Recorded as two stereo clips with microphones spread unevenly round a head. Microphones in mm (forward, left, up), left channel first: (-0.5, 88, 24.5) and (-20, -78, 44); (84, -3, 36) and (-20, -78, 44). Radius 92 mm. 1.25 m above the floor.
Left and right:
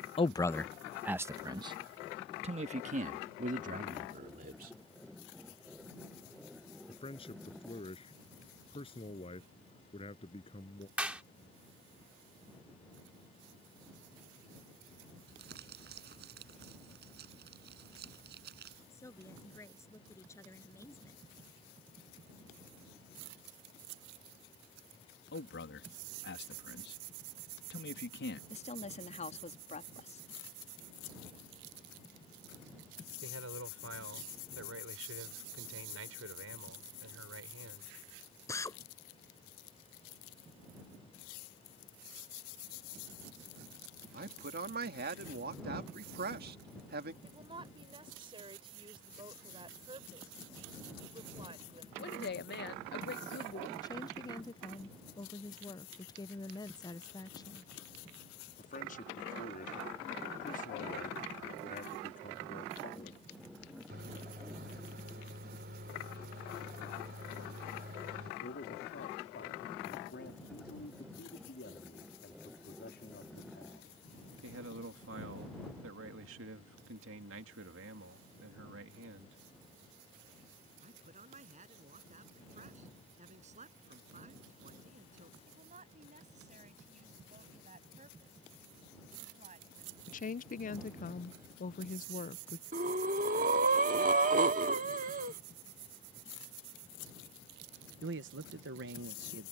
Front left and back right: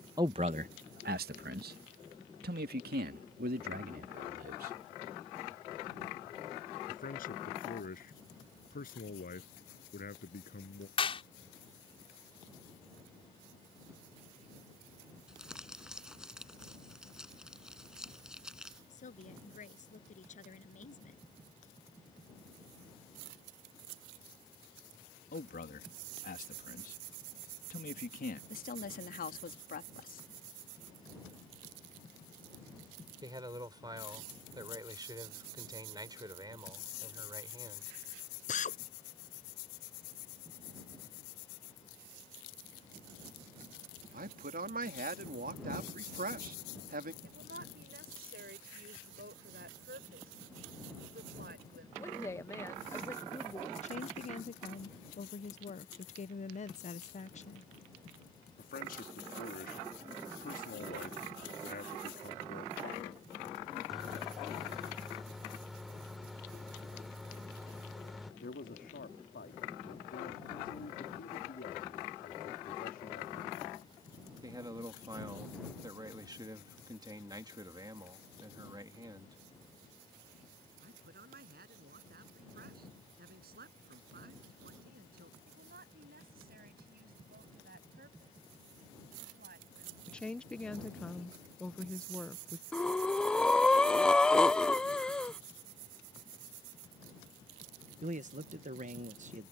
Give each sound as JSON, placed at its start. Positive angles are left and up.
{"t": 0.2, "sound": "a man speaking", "azimuth_deg": 145}
{"t": 6.9, "sound": "a man speaking", "azimuth_deg": 20}
{"t": 11.0, "sound": "a clap", "azimuth_deg": -15}
{"t": 15.3, "sound": "crumpling", "azimuth_deg": -60}
{"t": 18.9, "sound": "a woman speaking", "azimuth_deg": 10}
{"t": 25.3, "sound": "a man speaking", "azimuth_deg": 60}
{"t": 28.5, "sound": "a woman speaking", "azimuth_deg": 30}
{"t": 33.2, "sound": "a man speaking", "azimuth_deg": -85}
{"t": 38.5, "sound": "a drill", "azimuth_deg": 10}
{"t": 44.1, "sound": "a man speaking", "azimuth_deg": -130}
{"t": 47.2, "sound": "a woman speaking", "azimuth_deg": -160}
{"t": 52.0, "sound": "a woman speaking", "azimuth_deg": 110}
{"t": 53.8, "sound": "a woman speaking", "azimuth_deg": 20}
{"t": 58.6, "sound": "a man speaking", "azimuth_deg": 35}
{"t": 63.9, "sound": "a microwave", "azimuth_deg": -55}
{"t": 68.4, "sound": "a man speaking", "azimuth_deg": 50}
{"t": 74.4, "sound": "a man speaking", "azimuth_deg": -85}
{"t": 80.8, "sound": "a man speaking", "azimuth_deg": -145}
{"t": 85.5, "sound": "a woman speaking", "azimuth_deg": -145}
{"t": 90.1, "sound": "a woman speaking", "azimuth_deg": 115}
{"t": 92.7, "sound": "breathing", "azimuth_deg": -50}
{"t": 98.0, "sound": "a man speaking", "azimuth_deg": -115}